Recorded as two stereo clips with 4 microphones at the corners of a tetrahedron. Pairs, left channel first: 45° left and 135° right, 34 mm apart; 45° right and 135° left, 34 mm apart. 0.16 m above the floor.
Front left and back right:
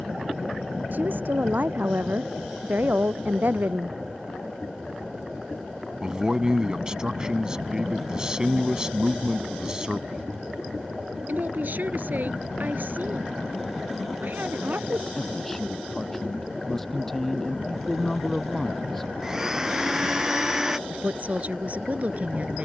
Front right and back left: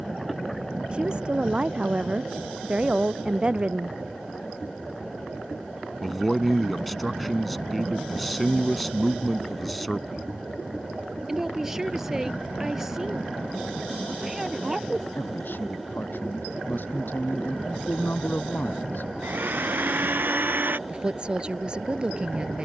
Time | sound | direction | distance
0.9 | a woman speaking | 165° right | ?
6.0 | a man speaking | 130° right | ?
11.3 | a woman speaking | 150° right | ?
15.2 | a man speaking | 40° right | ?
19.2 | a blender | 150° left | ?
20.9 | a woman speaking | 170° right | ?